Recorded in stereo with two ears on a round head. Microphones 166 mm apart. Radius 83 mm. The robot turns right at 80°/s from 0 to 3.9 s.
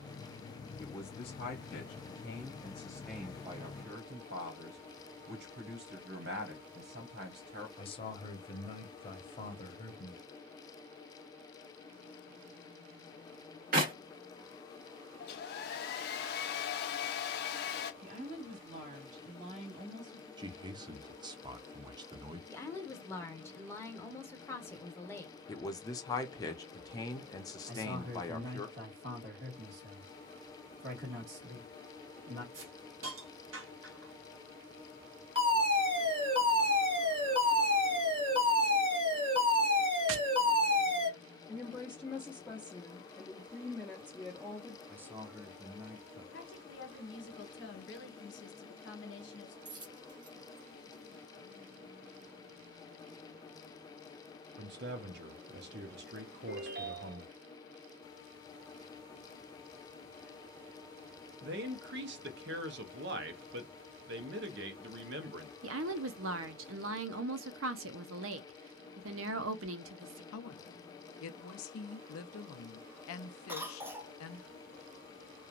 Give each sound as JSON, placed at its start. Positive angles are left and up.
{"t": 0.8, "sound": "a man speaking", "azimuth_deg": 5, "distance_m": 1.0}
{"t": 7.8, "sound": "a man speaking", "side_deg": 30, "distance_m": 0.9}
{"t": 13.7, "sound": "a clap", "side_deg": -45, "distance_m": 1.2}
{"t": 15.2, "sound": "a hair dryer", "side_deg": 55, "distance_m": 0.6}
{"t": 18.0, "sound": "a woman speaking", "side_deg": -40, "distance_m": 1.6}
{"t": 20.4, "sound": "a man speaking", "side_deg": -25, "distance_m": 0.6}
{"t": 22.5, "sound": "a woman speaking", "side_deg": 15, "distance_m": 1.1}
{"t": 25.5, "sound": "a man speaking", "side_deg": 20, "distance_m": 0.7}
{"t": 27.7, "sound": "a man speaking", "side_deg": -60, "distance_m": 1.4}
{"t": 32.5, "sound": "a hiss", "side_deg": -75, "distance_m": 1.3}
{"t": 35.4, "sound": "a fire alarm", "side_deg": -30, "distance_m": 1.8}
{"t": 40.1, "sound": "tapping", "side_deg": -75, "distance_m": 0.5}
{"t": 41.5, "sound": "a woman speaking", "side_deg": 10, "distance_m": 0.7}
{"t": 44.9, "sound": "a man speaking", "side_deg": -10, "distance_m": 0.9}
{"t": 46.3, "sound": "a woman speaking", "side_deg": 65, "distance_m": 1.1}
{"t": 49.6, "sound": "a dropped coin", "side_deg": -25, "distance_m": 0.8}
{"t": 54.6, "sound": "a man speaking", "side_deg": -60, "distance_m": 0.6}
{"t": 56.5, "sound": "a ringtone", "side_deg": -55, "distance_m": 1.4}
{"t": 61.4, "sound": "a man speaking", "side_deg": -65, "distance_m": 0.7}
{"t": 65.6, "sound": "a woman speaking", "side_deg": -80, "distance_m": 0.6}
{"t": 70.3, "sound": "a woman speaking", "side_deg": 85, "distance_m": 0.6}
{"t": 73.5, "sound": "a cough", "side_deg": -10, "distance_m": 0.6}